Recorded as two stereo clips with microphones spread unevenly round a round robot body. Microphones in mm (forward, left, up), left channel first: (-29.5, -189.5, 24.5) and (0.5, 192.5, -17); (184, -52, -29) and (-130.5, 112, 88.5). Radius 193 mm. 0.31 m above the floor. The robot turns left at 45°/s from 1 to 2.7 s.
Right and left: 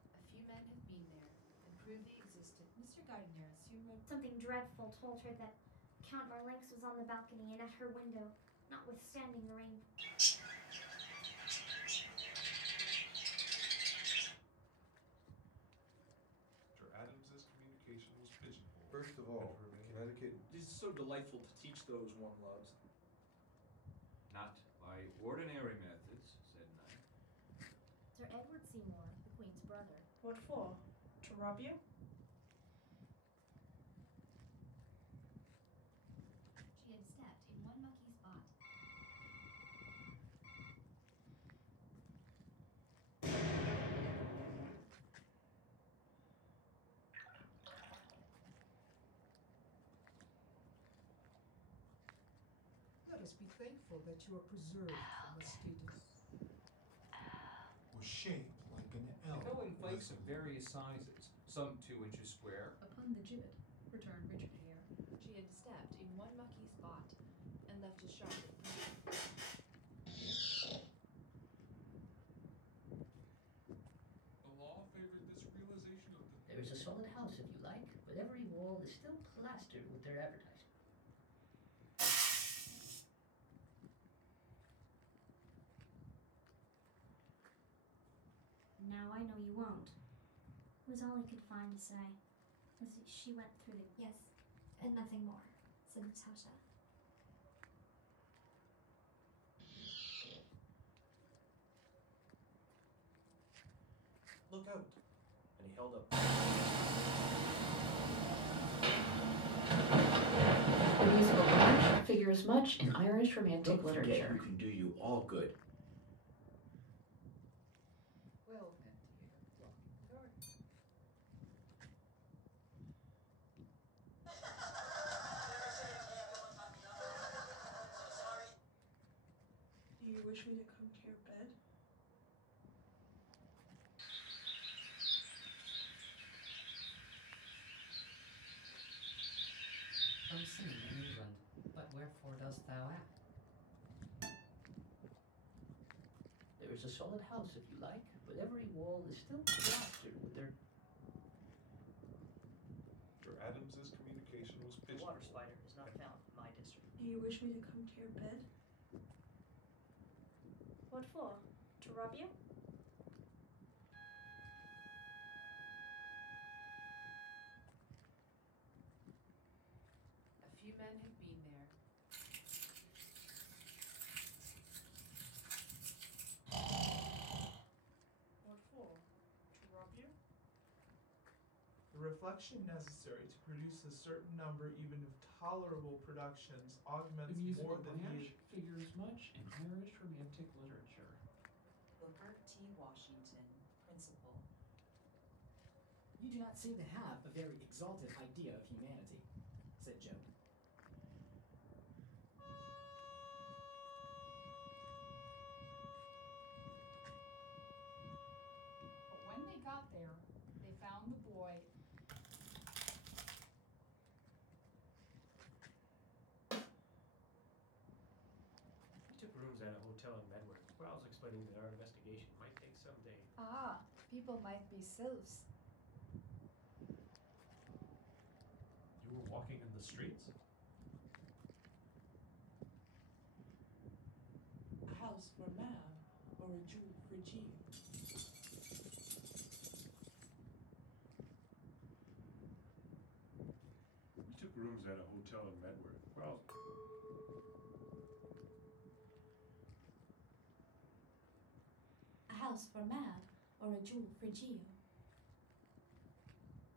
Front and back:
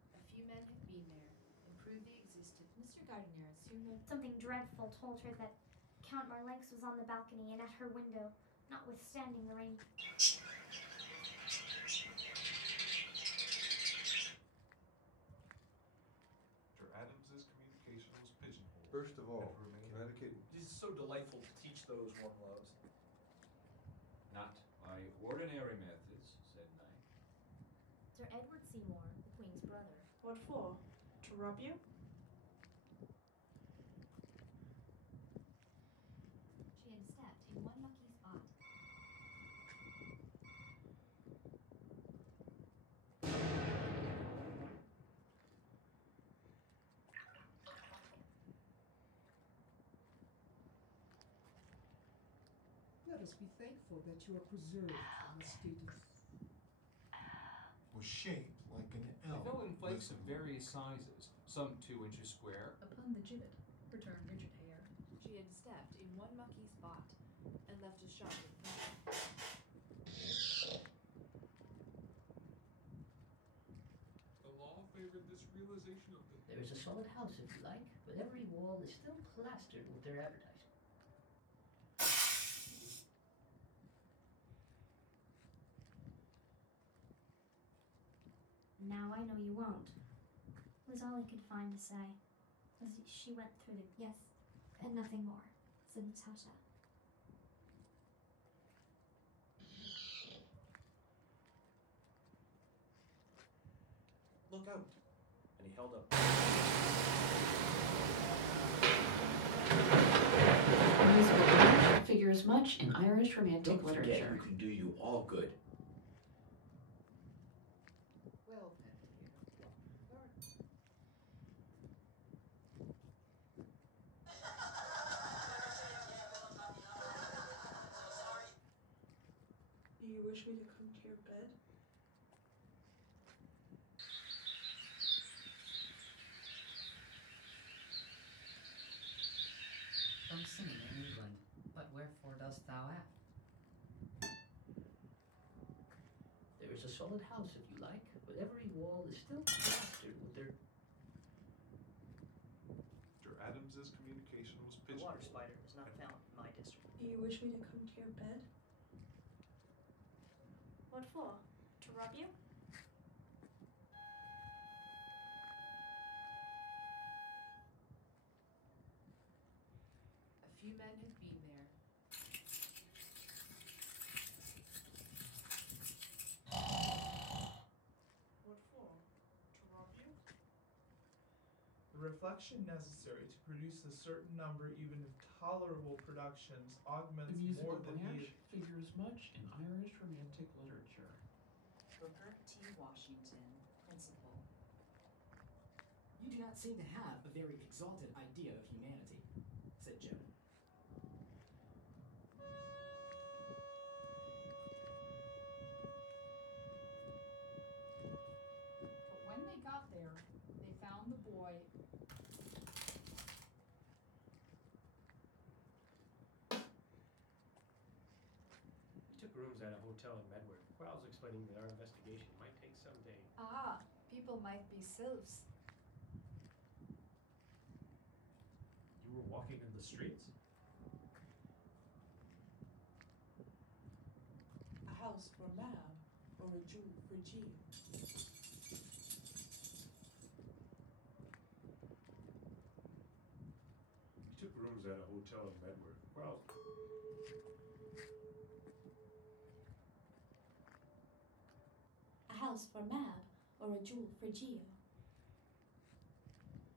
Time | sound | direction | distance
0.1 | a woman speaking | 115° right | 1.0 m
2.8 | a woman speaking | 115° left | 1.3 m
4.1 | a woman speaking | 50° right | 1.3 m
10.0 | a bird | 110° left | 1.8 m
16.8 | a man speaking | 105° left | 1.6 m
18.9 | a man speaking | 10° right | 1.0 m
20.5 | a man speaking | 160° right | 2 m
24.3 | a man speaking | straight behind | 2.5 m
28.1 | a woman speaking | 95° left | 1.0 m
30.2 | a woman speaking | 160° right | 1.6 m
36.8 | a woman speaking | 115° left | 1.9 m
38.6 | typing on a keyboard | 155° right | 1.7 m
43.2 | an explosion | 135° right | 2 m
47.1 | a splash | 105° left | 1.3 m
53.0 | a woman speaking | 135° right | 1.9 m
54.9 | whispering | 120° right | 1.0 m
57.9 | a man speaking | 5° right | 1.3 m
59.3 | a man speaking | 15° left | 1.2 m
62.8 | a woman speaking | 85° left | 1.2 m
65.2 | a woman speaking | 20° left | 0.9 m
68.2 | a squeak | 160° right | 2 m
70.1 | a squeak | 170° right | 0.6 m
74.4 | a man speaking | 160° right | 2.0 m
76.5 | a man speaking | 140° right | 2.5 m
82.0 | frying | 85° left | 1.3 m
88.8 | a woman speaking | 145° left | 1.7 m
94.0 | a woman speaking | 135° right | 1.8 m
99.6 | a squeak | 150° left | 1.6 m
104.5 | a man speaking | 45° left | 1.0 m
106.1 | hammering | 160° left | 0.5 m
111.0 | a woman speaking | 170° left | 1.6 m
113.6 | a man speaking | 160° left | 1.3 m
118.5 | a man speaking | 35° left | 1.1 m
120.4 | a bell | 160° right | 2 m
124.3 | laughter | 165° left | 1.0 m
130.0 | a woman speaking | 155° right | 1.7 m
134.0 | a bird | 175° right | 2.5 m
140.3 | a man speaking | 165° right | 2.5 m
144.2 | a guitar | 90° left | 1.5 m
146.6 | a man speaking | 155° left | 1.9 m
149.5 | dishes clattering | 55° left | 0.8 m
153.2 | a man speaking | 170° right | 1.1 m
154.9 | a man speaking | 15° left | 1.1 m
157.0 | a woman speaking | 120° left | 1.4 m
160.9 | a woman speaking | 170° left | 1.0 m
163.9 | a flute | 20° left | 1.1 m
170.4 | a woman speaking | 160° left | 1.7 m
172.1 | keys jangling | 45° left | 1.0 m
176.5 | snoring | 55° left | 1.2 m
178.4 | a woman speaking | 165° right | 1.6 m
181.9 | a woman speaking | straight behind | 2 m
187.3 | a woman speaking | 110° left | 1.6 m
192.0 | a woman speaking | 10° left | 1.1 m
196.2 | a man speaking | 145° left | 1.0 m
202.4 | a trumpet | straight behind | 2.5 m
209.1 | a woman speaking | 75° left | 1.6 m
212.1 | tearing paper | 90° left | 0.8 m
216.5 | a snare drum | 35° left | 1.4 m
219.1 | a man speaking | 85° right | 1.1 m
223.4 | a woman speaking | 150° left | 1.0 m
229.0 | a man speaking | 165° right | 2.5 m
234.9 | a woman speaking | 45° left | 1.4 m
237.7 | keys jangling | 175° left | 1.5 m
244.3 | a man speaking | 150° right | 1.9 m
246.5 | a clink | 5° left | 0.8 m
252.3 | a woman speaking | 60° left | 1.2 m